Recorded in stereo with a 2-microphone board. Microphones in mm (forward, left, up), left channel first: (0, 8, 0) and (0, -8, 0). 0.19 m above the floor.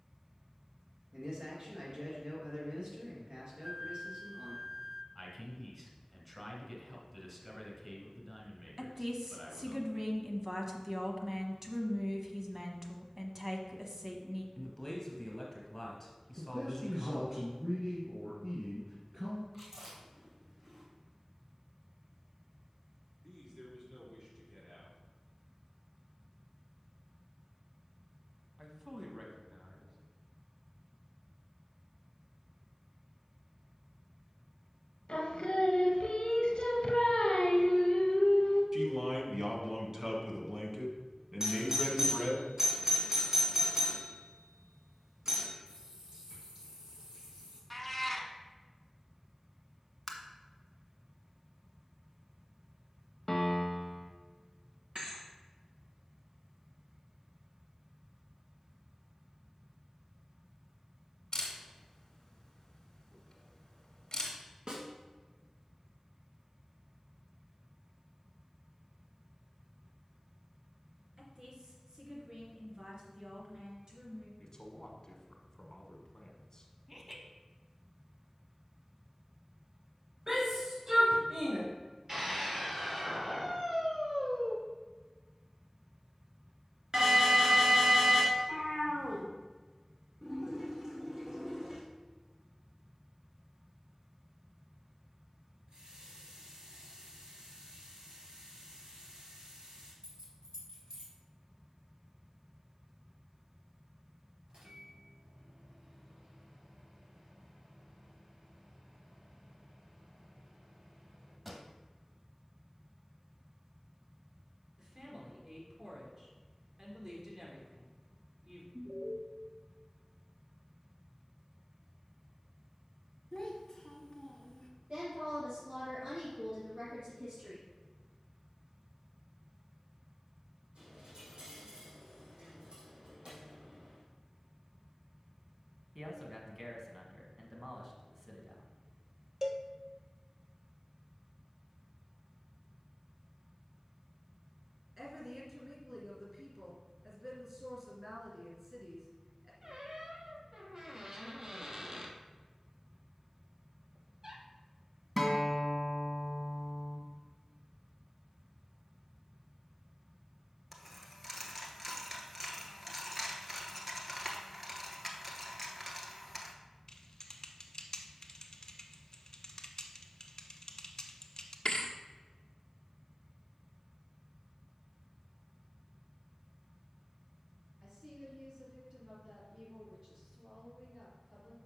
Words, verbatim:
In this action, I judge no other minister and pass no criticism on it. I came east and tried to get help to discover the cave of the diamond maker. At this, Sigurd Ring invited the old man to remove his mantle and take a seat near. In the blaze of the electric light, he the saw Lizzie come. The best results in reading or eating come. These there was no wish to get out. I fully recognize She lined the oblong tub with a blanket and made ready bread. Sigurd Ring invited the old man to remove. It's a lot different from other planets. Mister Peanut! Porridge and believed in everything. You. Then followed a slaughter unequaled in the records of history. He also got the garrison under and demolished the citadel. Ever the intermingling of the people has been the source of malady in cities. See that he is a victim of that evil which is swallowing up public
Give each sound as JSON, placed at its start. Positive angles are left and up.
{"t": 1.1, "sound": "a man speaking", "side_deg": -60, "distance_m": 2.5}
{"t": 3.6, "sound": "a flute", "side_deg": -25, "distance_m": 0.6}
{"t": 5.2, "sound": "a man speaking", "side_deg": -10, "distance_m": 1.6}
{"t": 8.8, "sound": "a woman speaking", "side_deg": -25, "distance_m": 1.1}
{"t": 14.6, "sound": "a man speaking", "side_deg": 5, "distance_m": 1.3}
{"t": 16.4, "sound": "a man speaking", "side_deg": -10, "distance_m": 2.5}
{"t": 19.5, "sound": "chewing", "side_deg": -25, "distance_m": 3.0}
{"t": 23.2, "sound": "a man speaking", "side_deg": -25, "distance_m": 3.0}
{"t": 28.6, "sound": "a man speaking", "side_deg": -20, "distance_m": 1.0}
{"t": 35.1, "sound": "singing", "side_deg": 75, "distance_m": 1.2}
{"t": 38.7, "sound": "a man speaking", "side_deg": -30, "distance_m": 1.5}
{"t": 41.4, "sound": "a doorbell", "side_deg": -40, "distance_m": 3.0}
{"t": 45.6, "sound": "a running tap", "side_deg": -50, "distance_m": 3.5}
{"t": 47.7, "sound": "a cat meowing", "side_deg": 0, "distance_m": 0.8}
{"t": 50.1, "sound": "tapping", "side_deg": 10, "distance_m": 1.1}
{"t": 53.3, "sound": "a piano", "side_deg": 25, "distance_m": 1.0}
{"t": 55.0, "sound": "a thud", "side_deg": -90, "distance_m": 1.9}
{"t": 61.3, "sound": "a camera shutter", "side_deg": 40, "distance_m": 1.7}
{"t": 64.7, "sound": "a snare drum", "side_deg": -55, "distance_m": 1.5}
{"t": 71.2, "sound": "a woman speaking", "side_deg": -45, "distance_m": 2.5}
{"t": 74.4, "sound": "a man speaking", "side_deg": 40, "distance_m": 1.2}
{"t": 76.9, "sound": "laughter", "side_deg": -20, "distance_m": 1.0}
{"t": 80.3, "sound": "a shout", "side_deg": -40, "distance_m": 3.0}
{"t": 82.1, "sound": "a scream", "side_deg": -30, "distance_m": 3.5}
{"t": 86.9, "sound": "an alarm", "side_deg": -45, "distance_m": 2.5}
{"t": 88.3, "sound": "a cat meowing", "side_deg": -25, "distance_m": 3.5}
{"t": 90.2, "sound": "a splash", "side_deg": -50, "distance_m": 3.0}
{"t": 95.7, "sound": "a running tap", "side_deg": -50, "distance_m": 2.0}
{"t": 100.0, "sound": "keys jangling", "side_deg": -65, "distance_m": 3.0}
{"t": 104.5, "sound": "a microwave", "side_deg": -70, "distance_m": 3.0}
{"t": 111.5, "sound": "a pop", "side_deg": -10, "distance_m": 1.3}
{"t": 114.8, "sound": "a man speaking", "side_deg": -45, "distance_m": 2.5}
{"t": 118.7, "sound": "an alarm", "side_deg": -60, "distance_m": 3.0}
{"t": 123.3, "sound": "a child speaking", "side_deg": 20, "distance_m": 1.1}
{"t": 124.9, "sound": "a woman speaking", "side_deg": -70, "distance_m": 3.0}
{"t": 130.8, "sound": "a dropped coin", "side_deg": -80, "distance_m": 4.0}
{"t": 135.9, "sound": "a man speaking", "side_deg": -15, "distance_m": 1.4}
{"t": 139.4, "sound": "a cowbell", "side_deg": -35, "distance_m": 0.9}
{"t": 145.0, "sound": "a woman speaking", "side_deg": -25, "distance_m": 3.0}
{"t": 149.6, "sound": "a squeak", "side_deg": -45, "distance_m": 1.2}
{"t": 155.2, "sound": "a guitar", "side_deg": 0, "distance_m": 1.6}
{"t": 160.7, "sound": "a dropped coin", "side_deg": -5, "distance_m": 1.0}
{"t": 166.9, "sound": "typing on a keyboard", "side_deg": 40, "distance_m": 0.7}
{"t": 171.7, "sound": "a thud", "side_deg": 50, "distance_m": 1.3}
{"t": 177.8, "sound": "a woman speaking", "side_deg": -55, "distance_m": 3.5}